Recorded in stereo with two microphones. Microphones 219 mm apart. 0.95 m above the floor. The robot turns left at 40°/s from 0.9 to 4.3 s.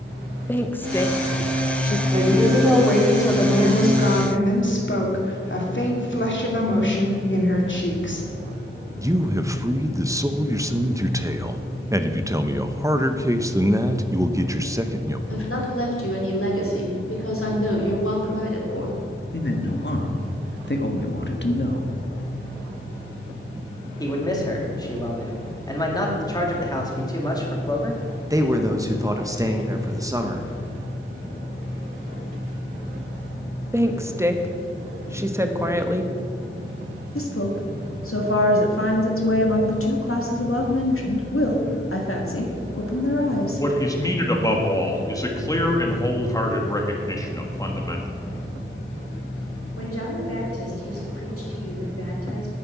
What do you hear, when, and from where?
0.5 s a woman speaking: 10° left (ahead or behind), 0.9 m; by 2.0 s 40° left (ahead or behind), 0.9 m
2.1 s a woman speaking: 150° right, 2.5 m; by 8.3 s 125° left, 2.5 m
9.0 s a man speaking: 15° right (ahead or behind), 0.7 m
15.3 s a woman speaking: 70° left (ahead or behind), 2.5 m
19.3 s a man speaking: 50° left (ahead or behind), 1.4 m
24.0 s a man speaking: 15° left (ahead or behind), 2.5 m
28.3 s a man speaking: 15° right (ahead or behind), 0.8 m
33.7 s a woman speaking: 10° right (ahead or behind), 0.9 m
37.1 s a woman speaking: 70° left (ahead or behind), 1.6 m
43.6 s a man speaking: 15° left (ahead or behind), 1.7 m
49.8 s a woman speaking: 80° left, 3.5 m